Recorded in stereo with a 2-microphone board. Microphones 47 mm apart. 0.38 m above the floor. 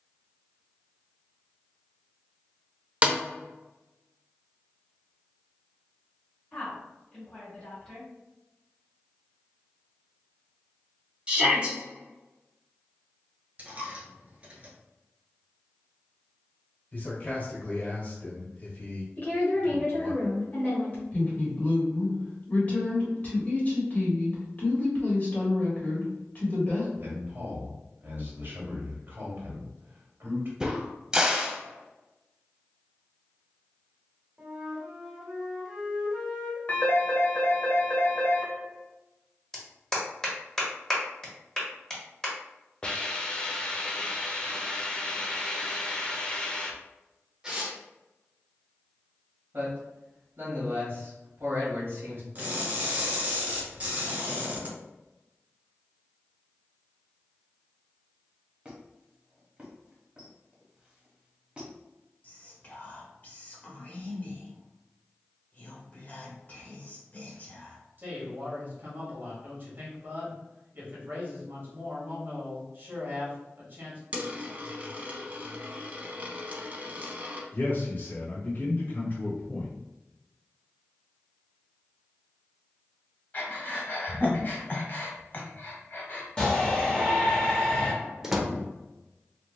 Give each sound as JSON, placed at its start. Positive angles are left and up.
{"t": 3.0, "sound": "a snare drum", "side_deg": -25, "distance_m": 0.5}
{"t": 6.5, "sound": "a woman speaking", "side_deg": 10, "distance_m": 1.8}
{"t": 11.3, "sound": "a shout", "side_deg": -25, "distance_m": 1.5}
{"t": 13.6, "sound": "a dropped coin", "side_deg": -30, "distance_m": 1.1}
{"t": 16.9, "sound": "a man speaking", "side_deg": 35, "distance_m": 1.7}
{"t": 19.2, "sound": "a woman speaking", "side_deg": 35, "distance_m": 1.2}
{"t": 21.1, "sound": "a woman speaking", "side_deg": 35, "distance_m": 1.7}
{"t": 27.0, "sound": "a man speaking", "side_deg": -50, "distance_m": 2.0}
{"t": 30.6, "sound": "a crack", "side_deg": -15, "distance_m": 0.6}
{"t": 34.4, "sound": "a flute", "side_deg": -20, "distance_m": 1.6}
{"t": 36.7, "sound": "a phone ringing", "side_deg": 35, "distance_m": 0.8}
{"t": 39.5, "sound": "a clap", "side_deg": 10, "distance_m": 1.5}
{"t": 42.8, "sound": "a hiss", "side_deg": 20, "distance_m": 0.6}
{"t": 47.4, "sound": "tearing paper", "side_deg": -15, "distance_m": 1.1}
{"t": 49.5, "sound": "a man speaking", "side_deg": -55, "distance_m": 1.5}
{"t": 52.4, "sound": "crushing", "side_deg": -35, "distance_m": 1.5}
{"t": 58.6, "sound": "a squeak", "side_deg": -20, "distance_m": 1.4}
{"t": 62.2, "sound": "whispering", "side_deg": 35, "distance_m": 1.1}
{"t": 68.0, "sound": "a man speaking", "side_deg": -45, "distance_m": 1.6}
{"t": 74.1, "sound": "a dropped coin", "side_deg": -30, "distance_m": 0.7}
{"t": 77.5, "sound": "a man speaking", "side_deg": 40, "distance_m": 1.6}
{"t": 83.3, "sound": "breathing", "side_deg": 40, "distance_m": 1.2}
{"t": 86.4, "sound": "a shout", "side_deg": 20, "distance_m": 1.3}
{"t": 88.2, "sound": "a door slam", "side_deg": -10, "distance_m": 0.6}